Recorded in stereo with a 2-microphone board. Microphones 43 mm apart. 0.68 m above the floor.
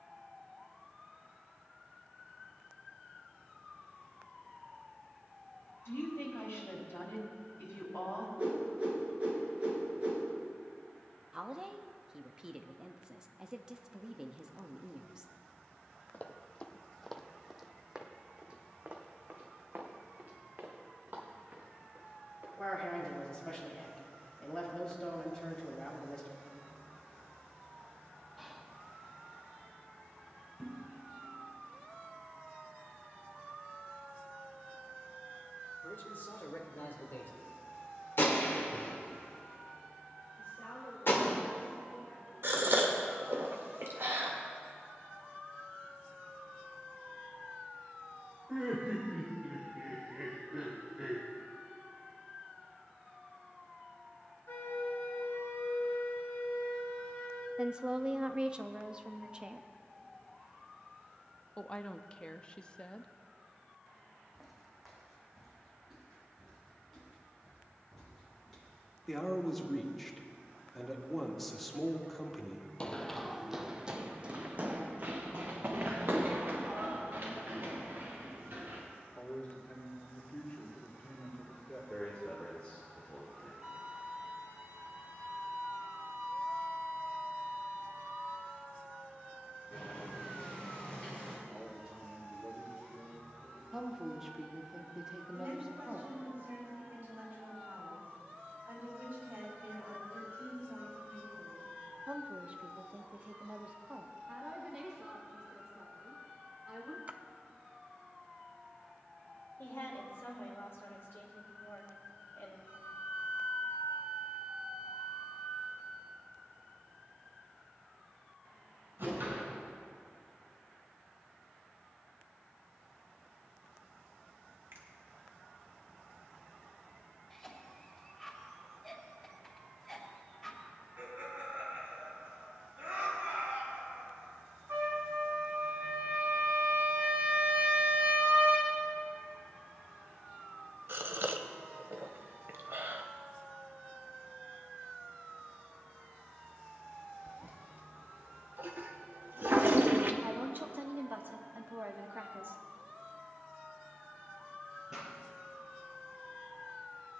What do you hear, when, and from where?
5.8 s a woman speaking: 75° left (ahead or behind), 4 m
8.4 s a whoosh: 35° right (ahead or behind), 3.5 m
11.3 s a woman speaking: 15° right (ahead or behind), 0.7 m
16.1 s running footsteps: 40° left (ahead or behind), 0.9 m; by 22.5 s 45° right (ahead or behind), 3.5 m
22.6 s a man speaking: 20° left (ahead or behind), 4 m
28.4 s whispering: centre (ahead or behind), 1.4 m
30.6 s dishes clattering: centre (ahead or behind), 3.5 m
35.8 s a man speaking: 50° left (ahead or behind), 1.9 m
38.2 s a gunshot: 60° left (ahead or behind), 2.5 m
40.4 s a woman speaking: 60° left (ahead or behind), 3 m
42.4 s a gasp: 65° right (ahead or behind), 2 m
48.5 s laughter: 15° right (ahead or behind), 2 m
54.5 s a flute: 65° left (ahead or behind), 1.4 m
57.6 s a woman speaking: 20° right (ahead or behind), 0.6 m
61.6 s a woman speaking: 25° left (ahead or behind), 0.5 m
64.3 s footsteps: centre (ahead or behind), 2 m; by 69.0 s 5° left (ahead or behind), 9 m
69.1 s a man speaking: 5° left (ahead or behind), 1.4 m
72.8 s running footsteps: 20° left (ahead or behind), 0.8 m; by 78.8 s 50° right (ahead or behind), 4.5 m
79.2 s a man speaking: 35° left (ahead or behind), 2 m
81.9 s a man speaking: 25° left (ahead or behind), 1.9 m
83.6 s a violin: 15° right (ahead or behind), 4.5 m
89.7 s boiling: 30° left (ahead or behind), 5.5 m
91.5 s a man speaking: 20° right (ahead or behind), 4 m
93.7 s a woman speaking: 10° right (ahead or behind), 1.4 m
95.3 s a woman speaking: 50° right (ahead or behind), 5 m
102.1 s a woman speaking: 30° right (ahead or behind), 0.9 m
104.3 s a woman speaking: 15° right (ahead or behind), 1.7 m
107.1 s a splash: 35° right (ahead or behind), 0.5 m
109.6 s a woman speaking: 65° left (ahead or behind), 2.5 m
112.7 s a flute: 65° left (ahead or behind), 2 m
119.0 s a whoosh: 55° right (ahead or behind), 4.5 m
124.7 s a finger snap: 50° right (ahead or behind), 1.7 m
127.3 s a cough: 15° left (ahead or behind), 2.5 m
131.0 s laughter: 30° right (ahead or behind), 5 m
134.7 s a trumpet: 65° right (ahead or behind), 3.5 m
140.9 s a gasp: 65° right (ahead or behind), 0.8 m
147.3 s a toilet flushing: 55° right (ahead or behind), 0.8 m
150.2 s a woman speaking: 50° right (ahead or behind), 0.9 m
154.9 s a pop: 10° right (ahead or behind), 4 m